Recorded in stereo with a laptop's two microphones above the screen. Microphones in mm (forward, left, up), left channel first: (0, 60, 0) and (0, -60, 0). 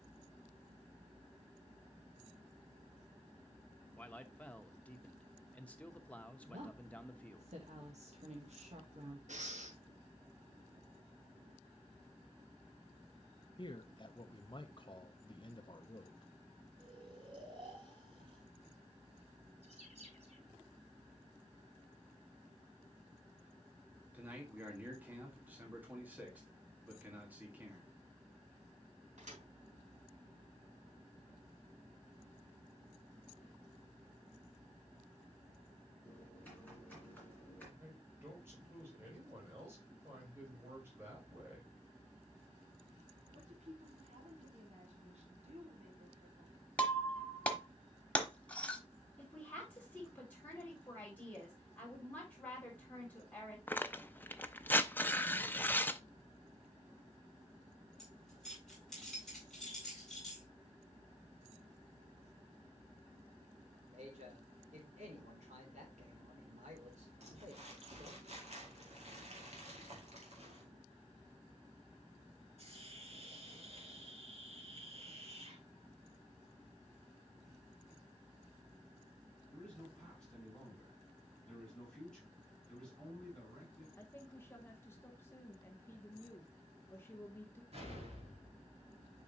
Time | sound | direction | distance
4.0 | a man speaking | 10° left (ahead or behind) | 0.9 m
6.5 | a woman speaking | 70° right (ahead or behind) | 1.1 m
9.3 | breathing | 80° right | 1.0 m
13.6 | a man speaking | 40° left (ahead or behind) | 0.6 m
16.8 | snoring | 40° right (ahead or behind) | 3 m
19.6 | a bird | 70° right (ahead or behind) | 3 m
24.1 | a man speaking | 15° right (ahead or behind) | 1.6 m
29.2 | a thud | 80° right | 3 m
36.0 | typing on a keyboard | 15° left (ahead or behind) | 2.5 m
37.8 | a man speaking | 20° right (ahead or behind) | 4 m
43.3 | a woman speaking | 75° right (ahead or behind) | 2.5 m
46.8 | breaking glass | 10° left (ahead or behind) | 1.1 m
49.2 | a woman speaking | 15° left (ahead or behind) | 3 m
53.7 | tearing paper | 15° left (ahead or behind) | 0.5 m
58.0 | keys jangling | centre (ahead or behind) | 4 m
63.9 | a man speaking | 75° right (ahead or behind) | 3 m
67.2 | crumpling | 65° right (ahead or behind) | 2 m
72.6 | a hiss | 55° right (ahead or behind) | 2.5 m
79.5 | a man speaking | 5° left (ahead or behind) | 4 m
84.0 | a woman speaking | 20° left (ahead or behind) | 1.0 m
87.7 | an explosion | 60° right (ahead or behind) | 2.5 m